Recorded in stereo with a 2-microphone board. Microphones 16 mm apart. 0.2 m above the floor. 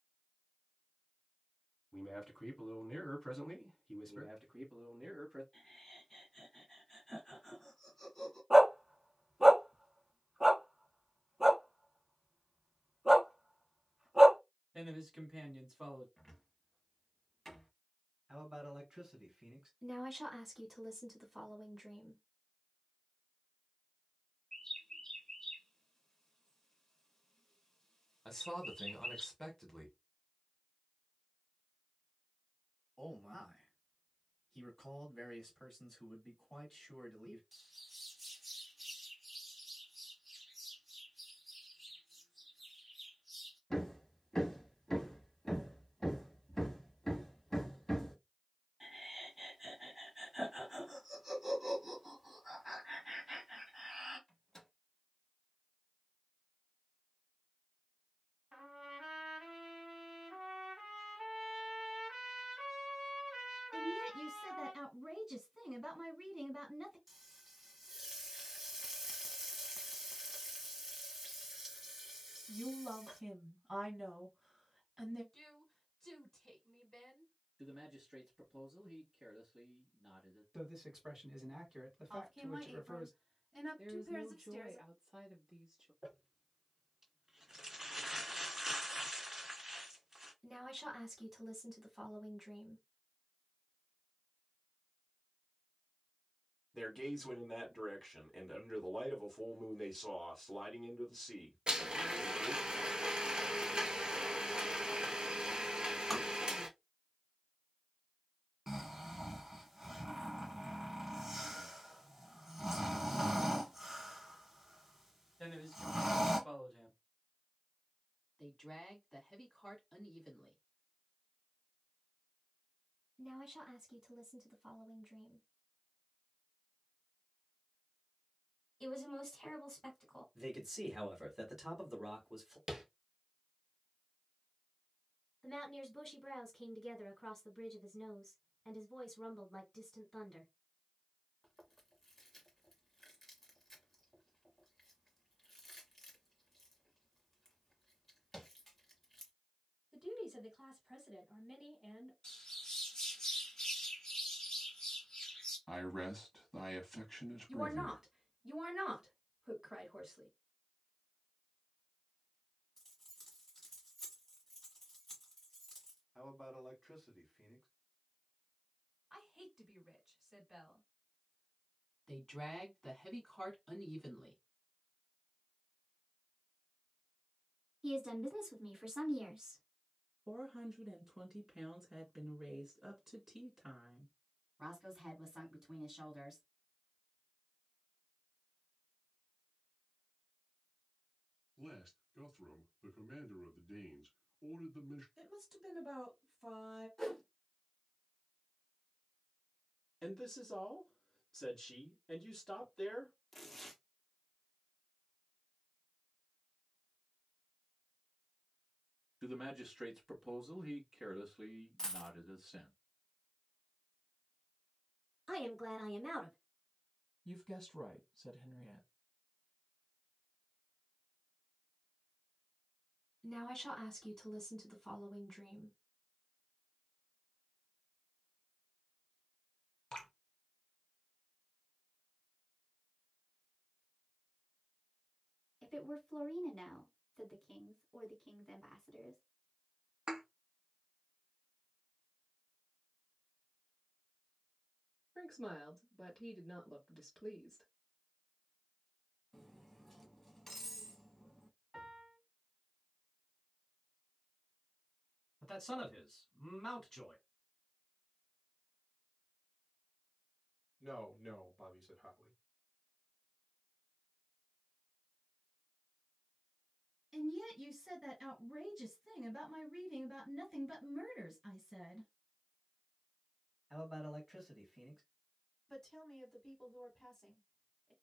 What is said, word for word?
We may have to creep a little nearer presently, he whispered. We may have to creep a little nearer presently. And then his companions followed. How about electricity, Phoenix? Now I shall ask you to listen to the following dream. I saw the thing unexpectedly. Oh my. He recalled various persons who would be quite sure to leave. And yet you said that outrageous thing about my reading about nothing. You love him, I know. And they do, do take me, Ben. To the magistrate's proposal, he carelessly nodded it. Though this expression isn't accurate, the fact to which it refers... And up two pairs of stairs outside of these children. Now I shall ask you to listen to the following dream. Their gaze went in that direction, and under the light of a full moon they saw, sliding into the sea. Then his companions followed him. They dragged the heavy cart unevenly. Now I shall ask you to listen to the following dream. It was a most terrible spectacle. They could see, however, that the top of the rock was full. The mountaineer's bushy brows came together across the bridge of his nose, and his voice rumbled like distant thunder. The duties of the class president are many and... I rest thy affectionate You brother. Are not. You are not, Hook cried hoarsely. How about electricity, Phoenix? I hate to be rich, said Belle. They dragged the heavy cart unevenly. He has done business with me for some years. Four hundred and twenty pounds had been raised up to tea time. Roscoe's head was sunk between his shoulders. Last, Guthrum, the commander of the Danes, ordered the ministry. It must have been about five. And this is all? Said she, and you stopped there? To the magistrate's proposal, he carelessly nodded assent. I am glad I am out of it. You've guessed right, said Henriette. Now I shall ask you to listen to the following dream. If it were Florina now, said the kings or the king's ambassadors. Frank smiled, but he did not look displeased. But that son of his, Mountjoy. No, no, Bobby said hotly. And yet you said that outrageous thing about my reading about nothing but murders, I said. How about electricity, Phoenix? But tell me of the people who are passing.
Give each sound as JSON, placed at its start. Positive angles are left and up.
{"t": 1.9, "sound": "a man speaking", "side_deg": 20, "distance_m": 1.7}
{"t": 4.1, "sound": "a man speaking", "side_deg": -20, "distance_m": 1.1}
{"t": 5.5, "sound": "laughter", "side_deg": 25, "distance_m": 1.8}
{"t": 8.5, "sound": "a dog barking", "side_deg": -35, "distance_m": 0.7}
{"t": 14.7, "sound": "a man speaking", "side_deg": -40, "distance_m": 1.6}
{"t": 16.2, "sound": "a cupboard door", "side_deg": 15, "distance_m": 0.8}
{"t": 18.3, "sound": "a man speaking", "side_deg": -45, "distance_m": 1.5}
{"t": 19.8, "sound": "a woman speaking", "side_deg": -10, "distance_m": 1.3}
{"t": 24.5, "sound": "a bird", "side_deg": 35, "distance_m": 1.0}
{"t": 28.2, "sound": "a man speaking", "side_deg": 20, "distance_m": 1.0}
{"t": 33.0, "sound": "a man speaking", "side_deg": 20, "distance_m": 1.7}
{"t": 37.5, "sound": "a bird", "side_deg": -5, "distance_m": 0.5}
{"t": 43.7, "sound": "hammering", "side_deg": 25, "distance_m": 0.9}
{"t": 48.8, "sound": "laughter", "side_deg": -25, "distance_m": 1.5}
{"t": 54.3, "sound": "a microwave", "side_deg": 25, "distance_m": 0.9}
{"t": 58.5, "sound": "a trumpet", "side_deg": -35, "distance_m": 1.2}
{"t": 63.7, "sound": "a woman speaking", "side_deg": -20, "distance_m": 1.9}
{"t": 67.1, "sound": "frying", "side_deg": -25, "distance_m": 0.8}
{"t": 72.5, "sound": "a woman speaking", "side_deg": -40, "distance_m": 2.0}
{"t": 75.3, "sound": "a woman speaking", "side_deg": 20, "distance_m": 1.1}
{"t": 77.6, "sound": "a man speaking", "side_deg": -25, "distance_m": 1.3}
{"t": 80.5, "sound": "a man speaking", "side_deg": -30, "distance_m": 1.5}
{"t": 82.1, "sound": "a woman speaking", "side_deg": -25, "distance_m": 1.7}
{"t": 83.8, "sound": "a woman speaking", "side_deg": -35, "distance_m": 1.2}
{"t": 86.0, "sound": "crumpling", "side_deg": -35, "distance_m": 1.8}
{"t": 90.4, "sound": "a woman speaking", "side_deg": -15, "distance_m": 1.2}
{"t": 96.7, "sound": "a man speaking", "side_deg": 10, "distance_m": 1.3}
{"t": 101.7, "sound": "a blender", "side_deg": -80, "distance_m": 0.7}
{"t": 106.1, "sound": "tapping", "side_deg": -15, "distance_m": 1.4}
{"t": 108.7, "sound": "snoring", "side_deg": -20, "distance_m": 1.3}
{"t": 115.4, "sound": "a man speaking", "side_deg": 0, "distance_m": 1.8}
{"t": 118.4, "sound": "a woman speaking", "side_deg": 25, "distance_m": 1.5}
{"t": 123.2, "sound": "a woman speaking", "side_deg": -45, "distance_m": 1.9}
{"t": 128.8, "sound": "a woman speaking", "side_deg": 30, "distance_m": 1.6}
{"t": 130.3, "sound": "a man speaking", "side_deg": -25, "distance_m": 1.3}
{"t": 132.7, "sound": "tapping", "side_deg": -30, "distance_m": 0.8}
{"t": 135.4, "sound": "a woman speaking", "side_deg": 15, "distance_m": 1.7}
{"t": 141.4, "sound": "chewing", "side_deg": 10, "distance_m": 1.1}
{"t": 148.3, "sound": "tapping", "side_deg": 25, "distance_m": 1.0}
{"t": 149.9, "sound": "a woman speaking", "side_deg": -30, "distance_m": 1.3}
{"t": 152.2, "sound": "a bird", "side_deg": 50, "distance_m": 1.1}
{"t": 155.7, "sound": "a man speaking", "side_deg": 10, "distance_m": 1.3}
{"t": 157.5, "sound": "a woman speaking", "side_deg": -35, "distance_m": 1.5}
{"t": 162.8, "sound": "keys jangling", "side_deg": 15, "distance_m": 1.2}
{"t": 166.2, "sound": "a man speaking", "side_deg": 0, "distance_m": 1.2}
{"t": 169.1, "sound": "a woman speaking", "side_deg": -30, "distance_m": 1.8}
{"t": 172.1, "sound": "a woman speaking", "side_deg": 30, "distance_m": 1.6}
{"t": 177.8, "sound": "a woman speaking", "side_deg": -45, "distance_m": 1.7}
{"t": 180.3, "sound": "a woman speaking", "side_deg": -20, "distance_m": 1.3}
{"t": 184.6, "sound": "a woman speaking", "side_deg": -45, "distance_m": 1.9}
{"t": 191.6, "sound": "a man speaking", "side_deg": 5, "distance_m": 1.0}
{"t": 195.2, "sound": "a woman speaking", "side_deg": -20, "distance_m": 1.0}
{"t": 197.0, "sound": "a whoosh", "side_deg": 20, "distance_m": 1.1}
{"t": 200.0, "sound": "a man speaking", "side_deg": 25, "distance_m": 1.0}
{"t": 203.3, "sound": "tearing paper", "side_deg": 10, "distance_m": 0.8}
{"t": 209.2, "sound": "a man speaking", "side_deg": -30, "distance_m": 1.1}
{"t": 211.8, "sound": "a dropped coin", "side_deg": 35, "distance_m": 0.6}
{"t": 215.3, "sound": "a woman speaking", "side_deg": -20, "distance_m": 1.6}
{"t": 217.2, "sound": "a woman speaking", "side_deg": 35, "distance_m": 1.6}
{"t": 223.2, "sound": "a woman speaking", "side_deg": 25, "distance_m": 1.7}
{"t": 229.9, "sound": "dripping", "side_deg": 60, "distance_m": 1.0}
{"t": 235.6, "sound": "a woman speaking", "side_deg": 20, "distance_m": 1.5}
{"t": 240.1, "sound": "a thud", "side_deg": -70, "distance_m": 0.8}
{"t": 245.2, "sound": "a woman speaking", "side_deg": 15, "distance_m": 1.0}
{"t": 249.3, "sound": "cutlery clinking", "side_deg": 15, "distance_m": 1.0}
{"t": 251.7, "sound": "a piano", "side_deg": -45, "distance_m": 1.6}
{"t": 255.4, "sound": "a man speaking", "side_deg": 30, "distance_m": 1.7}
{"t": 260.8, "sound": "a man speaking", "side_deg": -10, "distance_m": 1.4}
{"t": 267.1, "sound": "a woman speaking", "side_deg": -20, "distance_m": 2.0}
{"t": 273.7, "sound": "a man speaking", "side_deg": -10, "distance_m": 1.5}
{"t": 275.7, "sound": "a woman speaking", "side_deg": 30, "distance_m": 1.2}